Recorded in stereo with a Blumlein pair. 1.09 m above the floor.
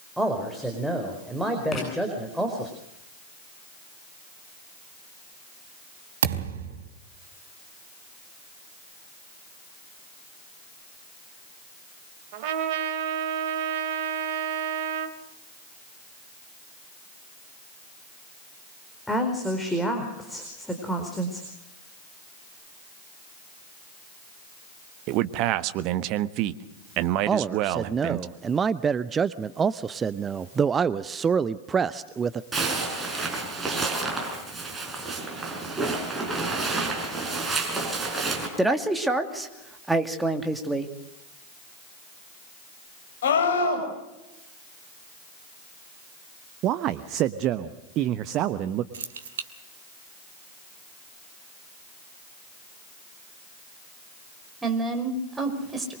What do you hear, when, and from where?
0.2 s a man speaking: straight ahead, 4 m
1.7 s writing: 30° left, 10 m
6.2 s a thud: 65° right, 4.5 m
12.3 s a trumpet: 45° right, 2.5 m
19.1 s a woman speaking: 5° left, 4.5 m
25.1 s a man speaking: 40° right, 1.3 m
27.3 s a man speaking: 20° right, 0.7 m
32.5 s a zipper: 15° right, 6 m
38.6 s a man speaking: 5° right, 2.5 m
43.2 s a scream: 60° left, 7 m
46.6 s a man speaking: 35° right, 1.1 m
48.9 s keys jangling: 65° right, 1.9 m
54.6 s a woman speaking: 10° right, 5 m